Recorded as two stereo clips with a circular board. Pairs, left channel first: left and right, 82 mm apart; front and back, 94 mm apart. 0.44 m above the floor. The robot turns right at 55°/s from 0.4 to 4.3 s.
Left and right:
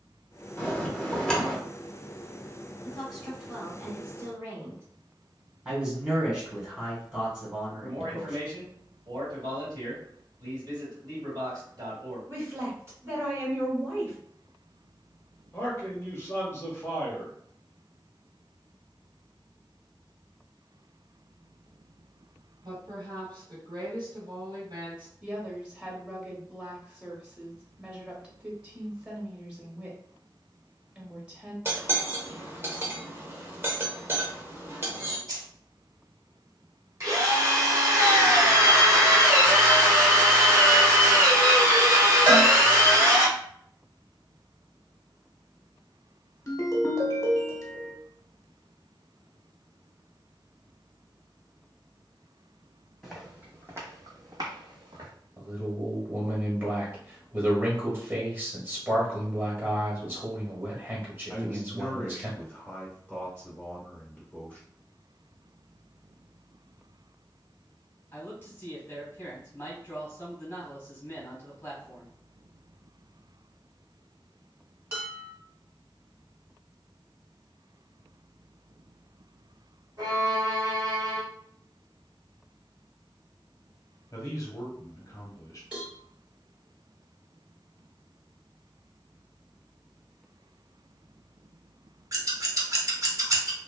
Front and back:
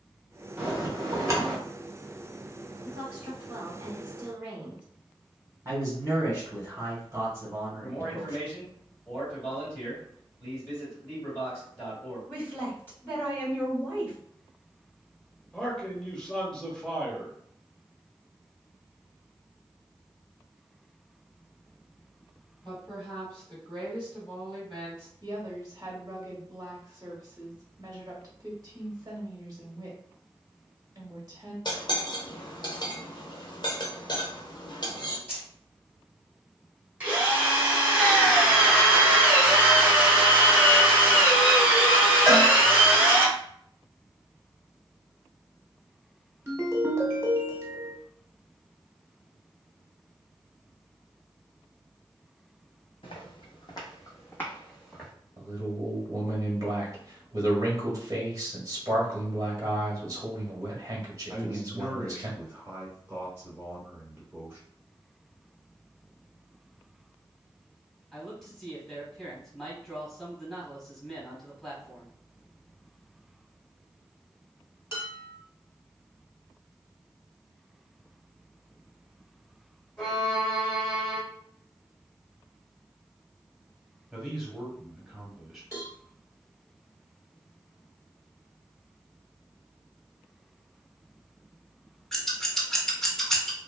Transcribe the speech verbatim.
The clock struck twelve, and it still rained. I was nourished with high thoughts of honor. For more information or to volunteer, please visit LibriVox dot org. Reflect that I am your wife. Hearken, you sons of fire. But perhaps the greatest of all events... The others had rugged black surfaces, measured up to fifteen centimeters in width, and were ten... A little old woman in black, with a wrinkled face and sparkling black eyes, was holding a wet handkerchief I against one of its temples. With high thoughts of honor and devotion. I looked to see if their appearance might draw some of the Nautilus's men onto the platform. Now these workmen accomplished.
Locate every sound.
0.6 s a bell: 130° left, 0.8 m; by 1.6 s 175° right, 0.8 m
2.8 s a woman speaking: 165° left, 1.1 m; by 4.9 s 115° right, 1.1 m
5.7 s a man speaking: 155° right, 1.7 m
7.8 s a man speaking: 70° right, 1.6 m
12.3 s a woman speaking: 55° right, 1.7 m
15.5 s a man speaking: 80° left, 1.0 m
22.6 s a woman speaking: 75° right, 1.7 m
25.2 s a woman speaking: 155° right, 0.9 m
31.6 s cutlery clinking: 35° right, 0.6 m
35.3 s keys jangling: 70° right, 1.5 m
37.0 s a drill: 115° right, 1.6 m
42.3 s a cowbell: 70° right, 1.8 m
46.5 s a ringtone: 125° left, 0.7 m
53.0 s footsteps: straight ahead, 1.1 m; by 55.1 s 90° right, 1.3 m
55.4 s a man speaking: 145° right, 1.2 m
61.3 s a man speaking: 135° left, 1.2 m
68.1 s a man speaking: 85° left, 1.4 m
74.9 s dishes clattering: 20° right, 1.4 m
80.0 s a violin: 75° right, 1.6 m
84.1 s a man speaking: 95° left, 0.9 m
85.7 s a cowbell: 25° right, 1.5 m
92.1 s scissors: 85° right, 0.7 m